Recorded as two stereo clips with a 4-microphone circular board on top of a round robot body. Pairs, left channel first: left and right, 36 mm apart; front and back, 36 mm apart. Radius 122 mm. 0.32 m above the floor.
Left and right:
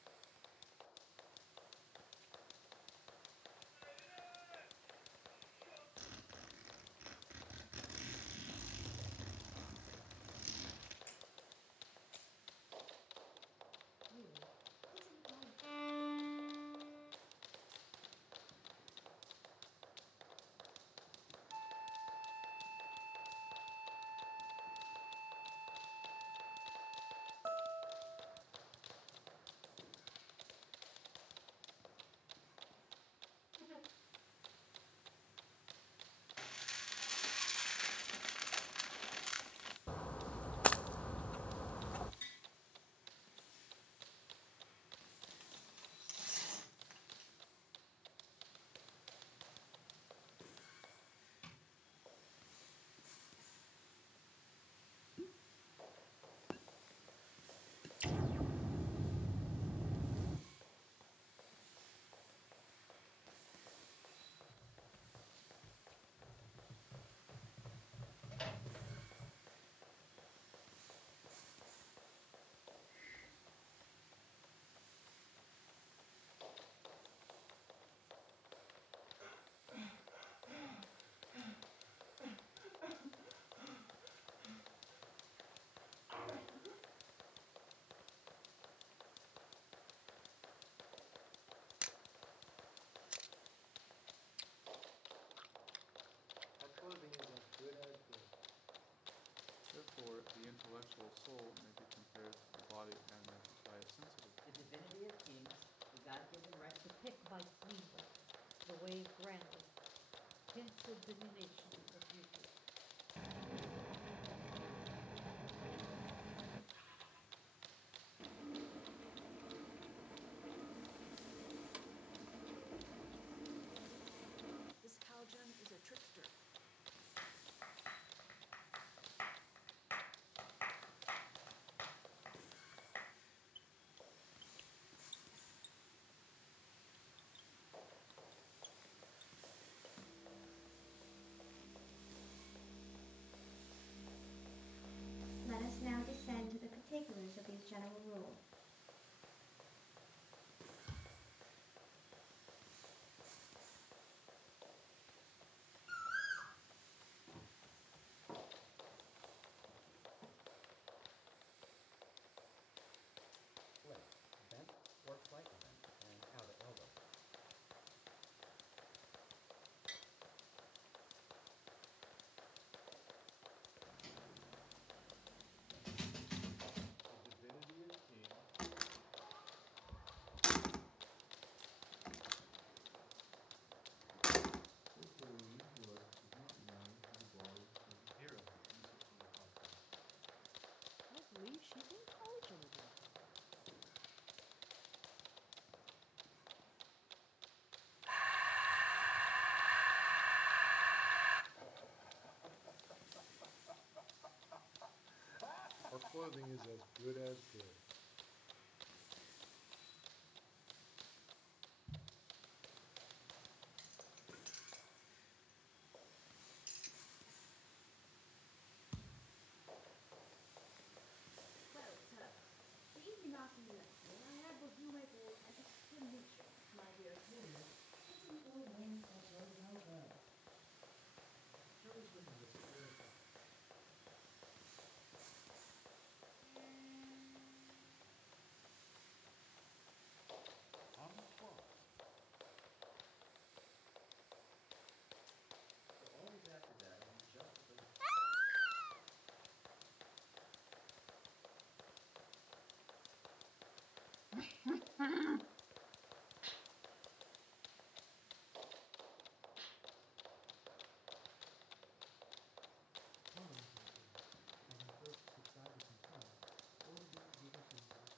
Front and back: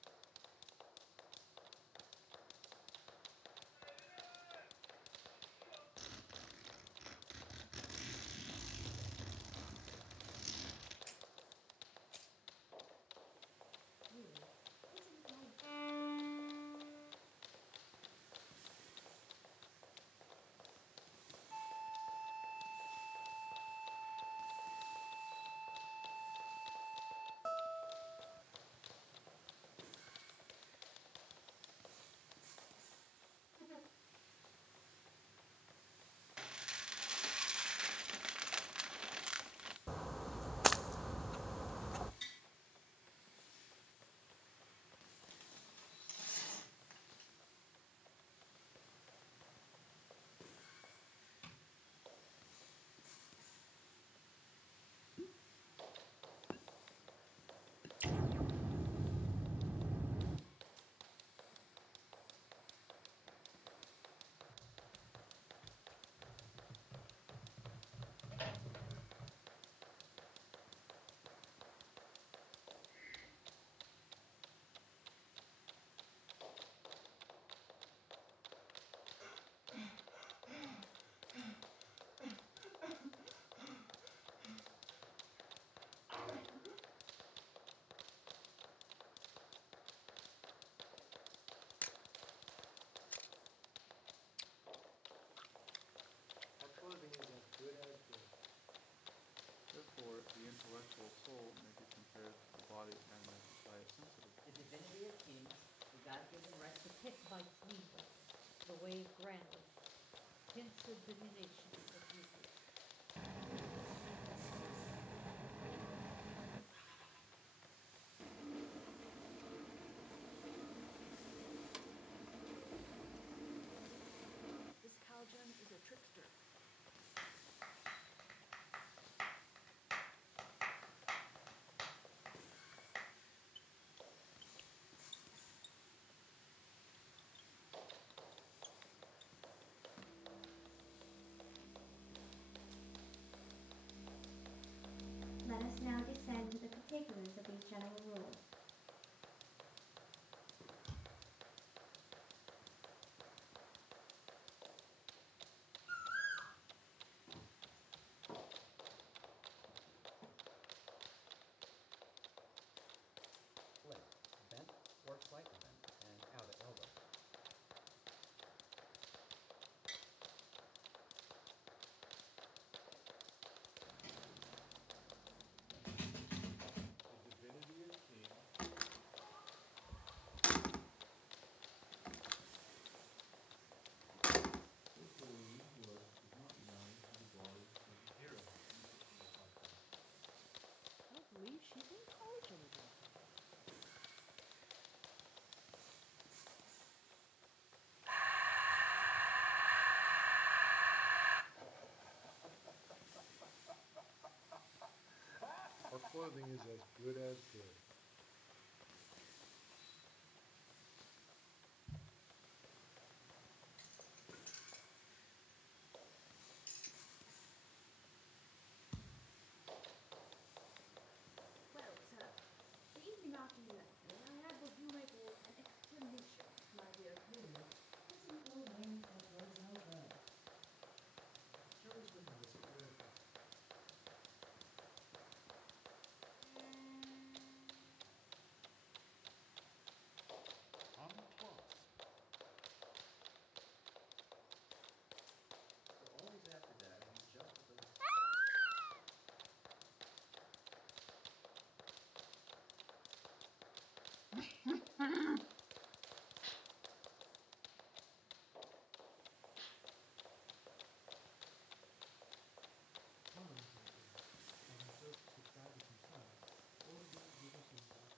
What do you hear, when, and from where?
3.7 s singing: straight ahead, 2 m
6.0 s a zipper: 85° right, 2.5 m
11.1 s a camera shutter: 70° left, 5.5 m
14.1 s a woman speaking: 15° left, 4 m
15.6 s a violin: 15° left, 1.0 m
21.5 s a flute: 100° right, 4 m
27.4 s a guitar: 95° right, 0.5 m
33.6 s a giggle: 35° right, 6.5 m
36.4 s dishes clattering: 145° left, 0.5 m
39.9 s a splash: 85° left, 0.6 m
42.2 s tapping: 75° left, 5 m
45.3 s tearing paper: 40° right, 3 m
51.4 s tapping: 35° left, 7 m
55.2 s a pop: 10° left, 0.9 m
58.0 s an explosion: 140° right, 0.6 m
64.5 s cutlery clinking: 90° left, 1.4 m
68.3 s a microwave: 20° left, 7 m
72.6 s a hiss: 45° left, 6.5 m
79.2 s breathing: 90° right, 7.5 m
86.1 s a clunk: 115° right, 4 m
91.8 s a camera shutter: 35° right, 0.6 m
94.4 s chewing: 55° right, 0.6 m
96.6 s a man speaking: 85° right, 2 m
99.7 s a man speaking: 5° left, 1.3 m
104.5 s a man speaking: 40° left, 5 m
106.8 s a man speaking: 65° right, 1.6 m
113.2 s dishes clattering: 135° right, 1.3 m
116.7 s a bird: 80° right, 7.5 m
118.2 s dishes clattering: 115° right, 0.9 m
124.8 s a woman speaking: 25° right, 1.5 m
127.2 s a clap: 80° left, 2 m
133.6 s a squeak: 55° right, 0.9 m
140.0 s a microwave: 35° left, 3 m
145.4 s a woman speaking: 5° left, 6 m
150.9 s a thud: 85° right, 5.5 m
155.9 s a bird: 5° right, 3 m
157.3 s running footsteps: straight ahead, 3 m; by 160.4 s 15° right, 7 m
163.8 s a man speaking: 90° left, 1.6 m
169.9 s tapping: 120° right, 1.9 m
173.8 s footsteps: 10° right, 7 m; by 176.9 s 15° left, 5 m
177.1 s a man speaking: 60° left, 2 m
178.6 s a door slam: 35° left, 0.9 m
184.9 s a man speaking: 50° right, 4.5 m
188.2 s a man speaking: 5° right, 3 m
191.1 s a woman speaking: 10° right, 0.9 m
198.1 s breathing: 140° right, 0.9 m
201.5 s laughter: 50° left, 2 m
205.9 s a man speaking: 175° left, 1.1 m
211.9 s a thud: 75° right, 3 m
213.8 s keys jangling: 45° right, 1.8 m
218.9 s a thud: 55° right, 0.9 m
221.7 s a woman speaking: 45° left, 5 m
227.3 s a woman speaking: 95° right, 6 m
231.7 s a man speaking: 80° right, 6 m
236.4 s a violin: 55° right, 5 m
241.0 s a man speaking: 110° left, 1.4 m
245.9 s a man speaking: 60° right, 6.5 m
248.0 s a baby crying: 165° right, 0.5 m
254.3 s laughter: 95° right, 0.9 m
256.4 s dishes clattering: 60° right, 4 m
263.3 s a man speaking: 110° right, 4.5 m